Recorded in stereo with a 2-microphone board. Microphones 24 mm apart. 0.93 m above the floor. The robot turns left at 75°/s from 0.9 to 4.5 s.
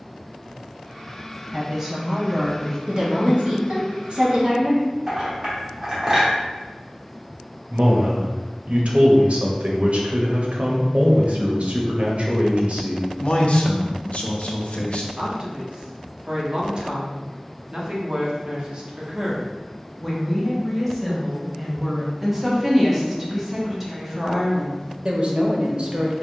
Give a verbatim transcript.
said the gardener. Mona, you told me something which could have come only through a supernatural agency. My son was also faced. After this, for a long time, nothing worth noticed occurred. When we had reassembled and were installed Phineas to be secretary for Ireland, there was no one in the store to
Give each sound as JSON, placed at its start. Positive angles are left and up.
{"t": 1.5, "sound": "a woman speaking", "azimuth_deg": -150, "distance_m": 1.0}
{"t": 2.9, "sound": "a woman speaking", "azimuth_deg": -35, "distance_m": 1.3}
{"t": 5.1, "sound": "a clink", "side_deg": -25, "distance_m": 1.4}
{"t": 7.7, "sound": "a man speaking", "side_deg": -70, "distance_m": 1.0}
{"t": 13.2, "sound": "a man speaking", "side_deg": 70, "distance_m": 0.8}
{"t": 15.2, "sound": "a woman speaking", "side_deg": -35, "distance_m": 1.0}
{"t": 20.0, "sound": "a woman speaking", "side_deg": 5, "distance_m": 1.4}
{"t": 22.2, "sound": "a woman speaking", "side_deg": -5, "distance_m": 1.2}
{"t": 25.1, "sound": "a woman speaking", "side_deg": -45, "distance_m": 0.8}